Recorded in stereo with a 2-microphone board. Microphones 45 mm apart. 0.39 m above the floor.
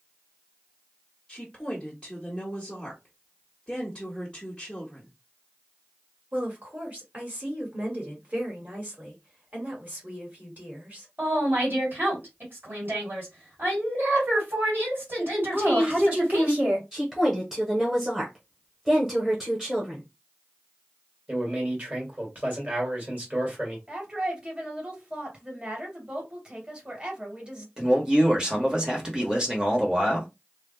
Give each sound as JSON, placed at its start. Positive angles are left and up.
{"t": 1.3, "sound": "a woman speaking", "side_deg": 10, "distance_m": 1.1}
{"t": 6.3, "sound": "a woman speaking", "side_deg": -40, "distance_m": 1.5}
{"t": 11.2, "sound": "a woman speaking", "side_deg": -50, "distance_m": 2.0}
{"t": 15.5, "sound": "a woman speaking", "side_deg": -40, "distance_m": 1.7}
{"t": 16.9, "sound": "a woman speaking", "side_deg": -15, "distance_m": 1.0}
{"t": 21.3, "sound": "a man speaking", "side_deg": -40, "distance_m": 1.7}
{"t": 23.9, "sound": "a woman speaking", "side_deg": -30, "distance_m": 2.0}
{"t": 27.8, "sound": "a man speaking", "side_deg": -20, "distance_m": 1.0}